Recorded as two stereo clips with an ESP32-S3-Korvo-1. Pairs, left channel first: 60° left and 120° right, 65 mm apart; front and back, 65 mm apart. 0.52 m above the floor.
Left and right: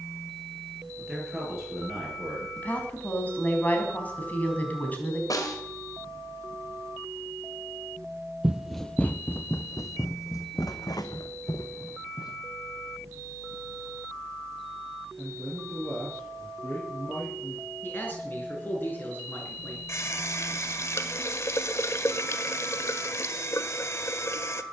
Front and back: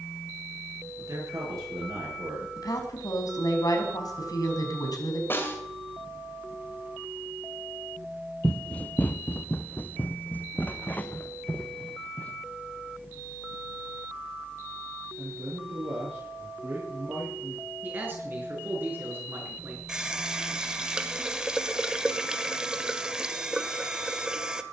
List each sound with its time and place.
1.0 s a man speaking: 155° left, 9 m
2.6 s a woman speaking: 5° right, 4.5 m
5.3 s a snare drum: 50° left, 3 m
8.4 s running footsteps: 60° right, 0.5 m; by 12.4 s 65° left, 2 m
15.2 s a man speaking: 135° left, 7.5 m
17.8 s a man speaking: 125° left, 6.5 m
19.9 s a running tap: 105° left, 1.1 m